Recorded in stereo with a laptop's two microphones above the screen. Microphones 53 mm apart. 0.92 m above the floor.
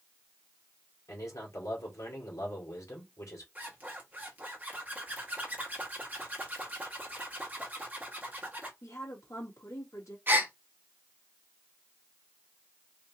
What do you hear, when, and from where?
1.1 s a man speaking: 80° left, 2 m
3.5 s a zipper: 30° right (ahead or behind), 1.6 m
8.8 s a woman speaking: 65° left (ahead or behind), 2.5 m
10.3 s a gasp: 35° right (ahead or behind), 0.9 m